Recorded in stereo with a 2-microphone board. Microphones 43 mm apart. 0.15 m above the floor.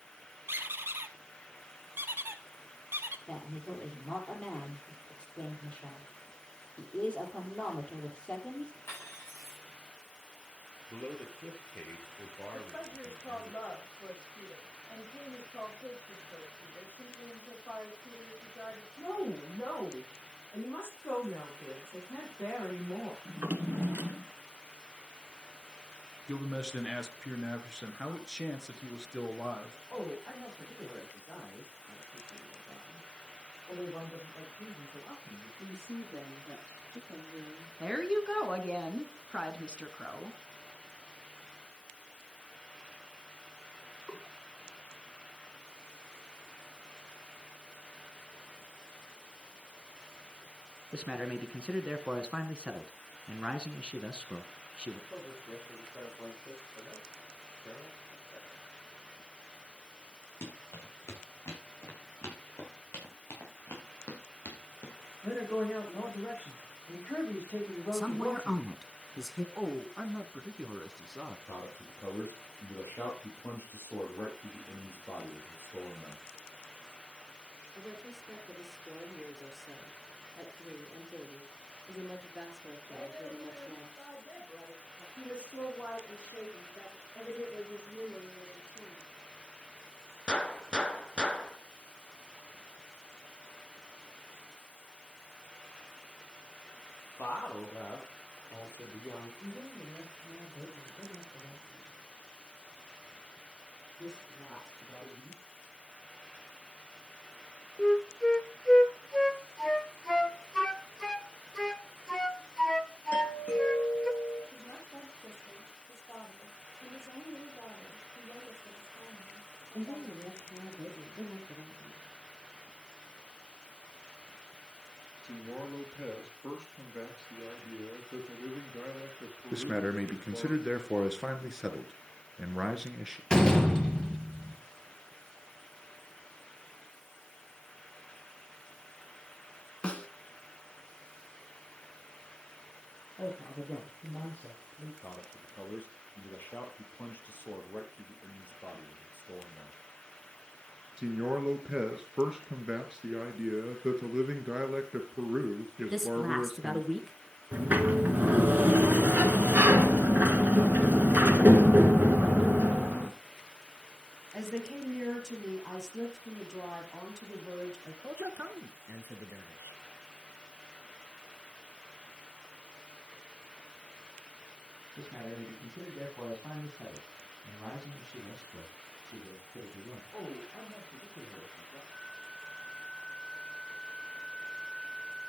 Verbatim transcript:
That meter is not a man, explained Michelle. He is a chronometer with seconds. Below the cliff cave were barley. The treasure is called love, First Peter, and king is called faithful, First Peter. Simply until Fire Peter is regarded. No, no. And you must go now, kids. I can't bear any more. Gilgamesh then asked Pir Napishtim how it chanced that he was still alive. Oh, I'm not particular as to die. Only one doesn't like freezing so often. You see then that chicken room. There you go again, cried Mister Crow. This matter may be considered, therefore, as finally settled. And rising as she thus spoke, she will... Men are going out in all directions. And Kirby is taking the road somewhere on it. His hip... Oh, I'm not particular as to size. Pilot recovered, and with a shout, he plunged the sword right through the enemy's body with his stolen knife. A retrospect of a score of years or so, at three and thirty, is a much vaster affair than much less. He was so wide and straight that evidently his memory was the same. Bottle up, also the young. This last lady. And then the rest of my baby, then after that. Senor Lopez first combats the idea that the living dialect of Peru... This matter may be considered, therefore, as finally settled, and rising as she... Oh, Father, don't. Come on, sir. He caught up with the colors, and with a shout, he plunged his sword right through the enemy's body with his stolen knife. Senor Lopez first combats the idea that the living dialect of Peru is this barbarous. This lasts about a week. As they came nearer to me, I slipped from the drive onto the verge. I told you I'm coming, answered the dervish. This matter may be considered, therefore, as finally settled, and rising as she was spoke. Oh, I'm not particular.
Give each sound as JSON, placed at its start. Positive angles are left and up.
{"t": 0.5, "sound": "a squeak", "side_deg": -60, "distance_m": 1.2}
{"t": 3.3, "sound": "a woman speaking", "side_deg": 35, "distance_m": 4.0}
{"t": 8.9, "sound": "cutlery clinking", "side_deg": 75, "distance_m": 9.0}
{"t": 10.9, "sound": "a man speaking", "side_deg": 55, "distance_m": 3.0}
{"t": 12.5, "sound": "a woman speaking", "side_deg": 55, "distance_m": 8.0}
{"t": 19.0, "sound": "a woman speaking", "side_deg": 60, "distance_m": 8.0}
{"t": 23.2, "sound": "a drawer", "side_deg": -45, "distance_m": 1.3}
{"t": 26.3, "sound": "a man speaking", "side_deg": 15, "distance_m": 2.5}
{"t": 29.9, "sound": "a man speaking", "side_deg": 50, "distance_m": 7.0}
{"t": 35.6, "sound": "a woman speaking", "side_deg": 70, "distance_m": 10.0}
{"t": 37.8, "sound": "a woman speaking", "side_deg": 25, "distance_m": 1.6}
{"t": 44.0, "sound": "a splash", "side_deg": 20, "distance_m": 5.0}
{"t": 50.9, "sound": "a man speaking", "side_deg": -20, "distance_m": 1.6}
{"t": 55.1, "sound": "a man speaking", "side_deg": 40, "distance_m": 8.0}
{"t": 60.4, "sound": "running footsteps", "side_deg": 80, "distance_m": 7.0}
{"t": 65.2, "sound": "a man speaking", "side_deg": 45, "distance_m": 7.0}
{"t": 67.9, "sound": "a woman speaking", "side_deg": 10, "distance_m": 1.1}
{"t": 69.5, "sound": "a man speaking", "side_deg": -10, "distance_m": 1.1}
{"t": 71.5, "sound": "a man speaking", "side_deg": 60, "distance_m": 6.0}
{"t": 77.8, "sound": "a woman speaking", "side_deg": 5, "distance_m": 3.0}
{"t": 82.9, "sound": "a woman speaking", "side_deg": 40, "distance_m": 5.0}
{"t": 85.2, "sound": "a woman speaking", "side_deg": 25, "distance_m": 6.5}
{"t": 90.3, "sound": "a gunshot", "side_deg": 25, "distance_m": 1.1}
{"t": 97.2, "sound": "a woman speaking", "side_deg": 65, "distance_m": 4.5}
{"t": 99.4, "sound": "a woman speaking", "side_deg": 10, "distance_m": 4.5}
{"t": 104.0, "sound": "a woman speaking", "side_deg": 15, "distance_m": 6.0}
{"t": 107.8, "sound": "a flute", "side_deg": 20, "distance_m": 0.6}
{"t": 113.1, "sound": "a doorbell", "side_deg": 35, "distance_m": 9.0}
{"t": 114.5, "sound": "a woman speaking", "side_deg": 75, "distance_m": 5.0}
{"t": 119.7, "sound": "a woman speaking", "side_deg": 50, "distance_m": 3.0}
{"t": 125.2, "sound": "a man speaking", "side_deg": 15, "distance_m": 3.0}
{"t": 129.5, "sound": "a man speaking", "side_deg": -5, "distance_m": 1.8}
{"t": 133.3, "sound": "a door slam", "side_deg": 20, "distance_m": 2.5}
{"t": 139.8, "sound": "a snare drum", "side_deg": 30, "distance_m": 1.4}
{"t": 143.2, "sound": "a man speaking", "side_deg": 45, "distance_m": 5.5}
{"t": 145.0, "sound": "a man speaking", "side_deg": 50, "distance_m": 3.0}
{"t": 151.0, "sound": "a man speaking", "side_deg": -15, "distance_m": 1.8}
{"t": 155.9, "sound": "a woman speaking", "side_deg": 0, "distance_m": 2.0}
{"t": 157.5, "sound": "a sliding door", "side_deg": -45, "distance_m": 1.7}
{"t": 164.3, "sound": "a woman speaking", "side_deg": -5, "distance_m": 3.5}
{"t": 168.0, "sound": "a man speaking", "side_deg": -50, "distance_m": 1.5}
{"t": 175.0, "sound": "a man speaking", "side_deg": 10, "distance_m": 5.0}
{"t": 180.1, "sound": "a man speaking", "side_deg": 70, "distance_m": 4.0}
{"t": 181.9, "sound": "a flute", "side_deg": 10, "distance_m": 5.0}